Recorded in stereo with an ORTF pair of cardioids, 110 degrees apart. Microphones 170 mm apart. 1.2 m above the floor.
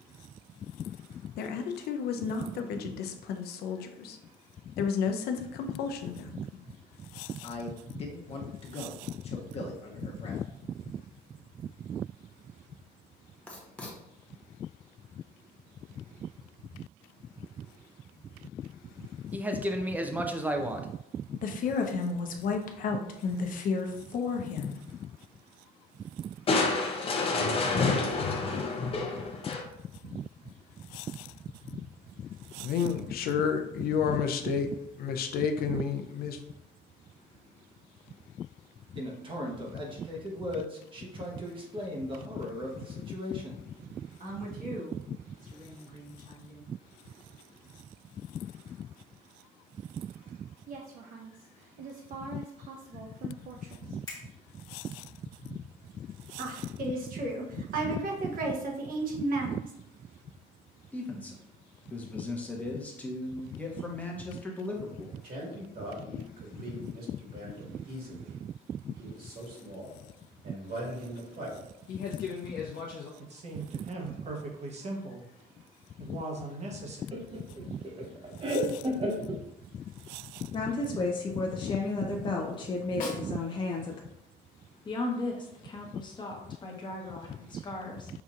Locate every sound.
1.4 s a woman speaking: 70° left, 0.6 m
7.4 s a man speaking: 40° left, 1.1 m
13.5 s writing: 10° left, 0.9 m
19.3 s a man speaking: 10° right, 0.6 m
21.4 s a woman speaking: 50° left, 0.8 m
26.5 s crushing: 35° left, 0.7 m
32.6 s a man speaking: 65° left, 0.6 m
39.0 s a man speaking: 30° right, 1.0 m
44.2 s a woman speaking: 55° right, 2 m
50.7 s a woman speaking: 55° right, 0.5 m
54.1 s a finger snap: 20° left, 1.5 m
56.4 s a woman speaking: 55° right, 1.0 m
60.9 s a man speaking: 10° left, 1.1 m
65.2 s a man speaking: 60° right, 1.9 m
71.9 s a man speaking: 60° left, 0.7 m
73.2 s a man speaking: 40° right, 1.1 m
77.1 s laughter: 35° right, 0.9 m
80.5 s a woman speaking: 30° left, 0.6 m
83.0 s a snare drum: 55° left, 1.4 m
84.8 s a woman speaking: 25° left, 1.2 m